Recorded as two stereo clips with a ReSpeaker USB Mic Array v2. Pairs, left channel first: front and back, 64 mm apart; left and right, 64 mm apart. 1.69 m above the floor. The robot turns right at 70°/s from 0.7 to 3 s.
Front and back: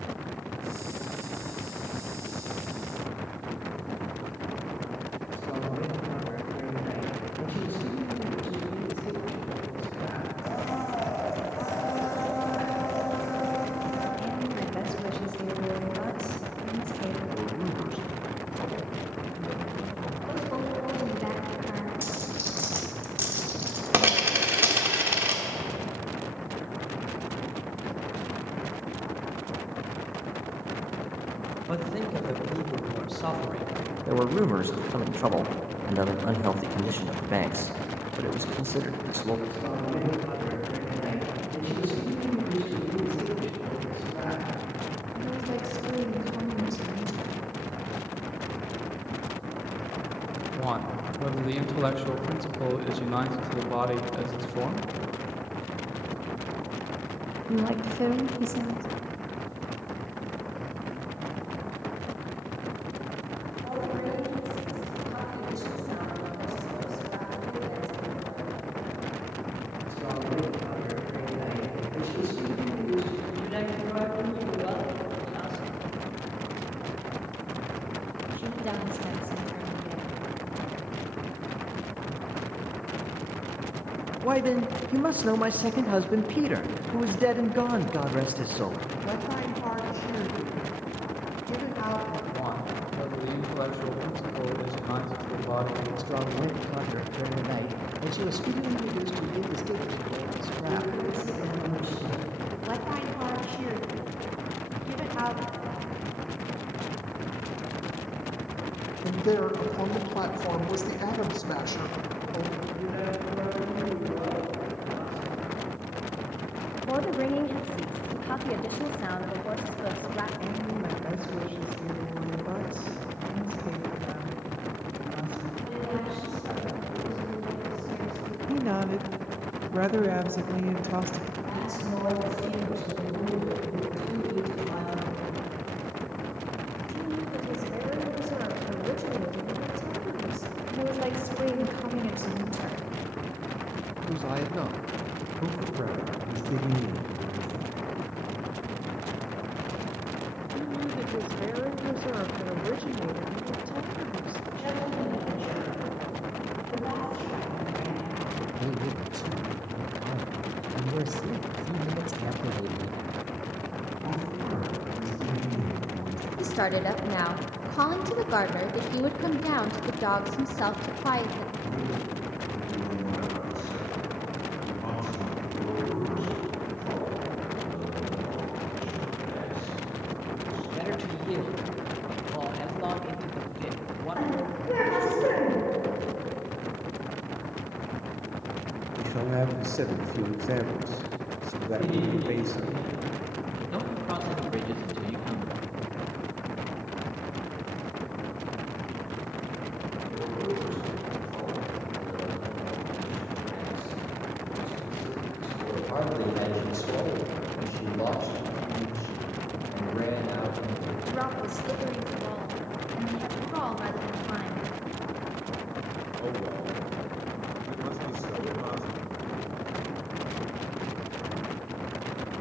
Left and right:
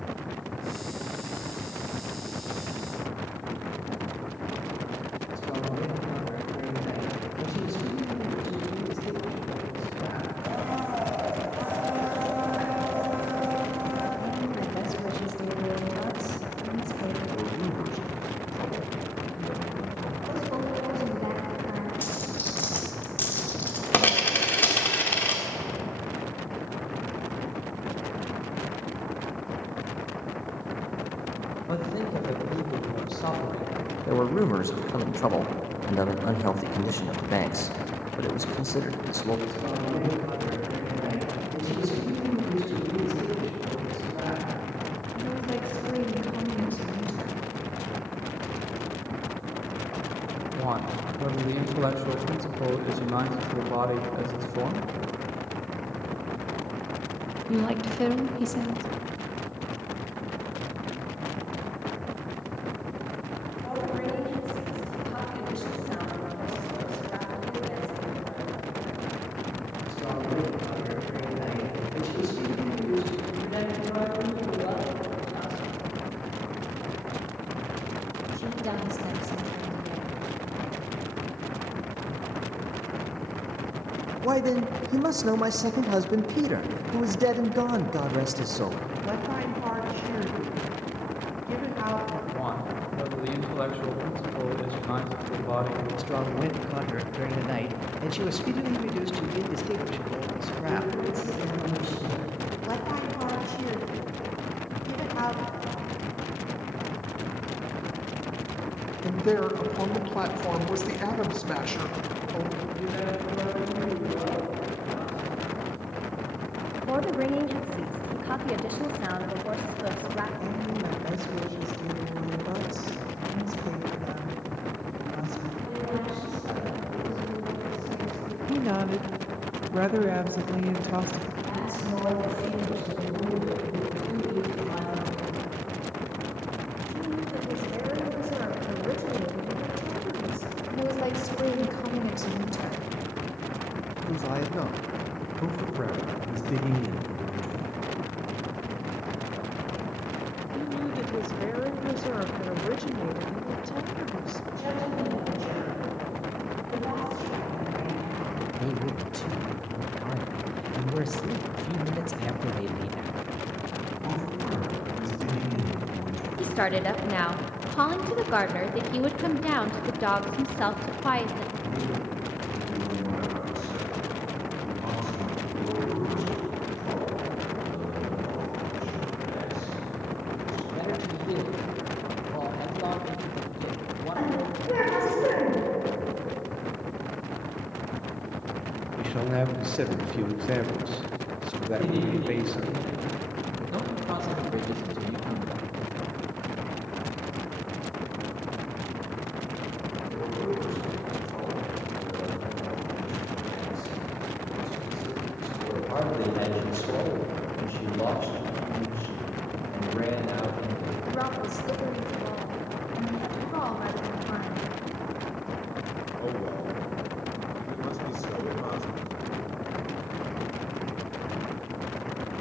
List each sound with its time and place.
5.3 s a man speaking: 60° left, 2 m
10.4 s a blender: 30° right, 2 m
14.2 s a woman speaking: 75° left, 1.8 m
17.2 s a man speaking: 110° left, 1.1 m
20.3 s a woman speaking: 110° right, 2.5 m
22.0 s a dropped coin: 135° left, 1.8 m
31.7 s a man speaking: 95° left, 1.7 m
34.1 s a man speaking: 130° left, 0.7 m
39.5 s a man speaking: 60° right, 4 m
45.2 s a woman speaking: 155° left, 2.5 m
50.5 s a man speaking: 95° right, 1.0 m
57.5 s a woman speaking: 175° left, 0.7 m
63.5 s a woman speaking: 165° left, 4 m
69.9 s a man speaking: 130° left, 5.5 m
73.2 s a woman speaking: 85° left, 3 m
78.3 s a woman speaking: 125° right, 1.7 m
84.2 s a man speaking: 115° right, 0.5 m
89.0 s a woman speaking: 40° right, 1.1 m
92.3 s a man speaking: 25° left, 1.5 m
96.0 s a man speaking: 175° right, 1.0 m
100.6 s a man speaking: 125° left, 5 m
102.7 s a woman speaking: 115° left, 1.9 m
109.0 s a woman speaking: 15° left, 1.1 m
112.6 s a woman speaking: 150° left, 2.5 m
116.8 s a woman speaking: 45° right, 0.6 m
120.4 s a woman speaking: 115° right, 2 m
125.6 s a woman speaking: 90° right, 4.5 m
128.5 s a woman speaking: 140° right, 0.6 m
131.4 s a woman speaking: 35° left, 5 m
136.9 s a woman speaking: 140° right, 1.4 m
140.7 s a woman speaking: 125° left, 1.3 m
143.9 s a man speaking: 120° left, 0.5 m
145.4 s a man speaking: 175° left, 1.1 m
150.5 s a woman speaking: 155° left, 0.5 m
154.5 s a woman speaking: 60° right, 6 m
158.5 s a man speaking: 175° left, 0.7 m
164.0 s a man speaking: straight behind, 3.5 m
166.4 s a woman speaking: 25° left, 0.8 m
171.5 s a man speaking: 45° right, 6.5 m
175.5 s a man speaking: 60° left, 4 m
180.8 s a man speaking: 85° left, 1.3 m
184.2 s a woman speaking: 50° left, 5 m
189.0 s a man speaking: 165° right, 0.9 m
191.7 s laughter: 60° right, 5 m
193.6 s a man speaking: 115° right, 1.9 m
200.1 s a man speaking: 115° left, 6.5 m
205.9 s a man speaking: 40° left, 2 m
211.1 s a woman speaking: 100° left, 1.2 m
216.2 s a man speaking: 130° left, 1.1 m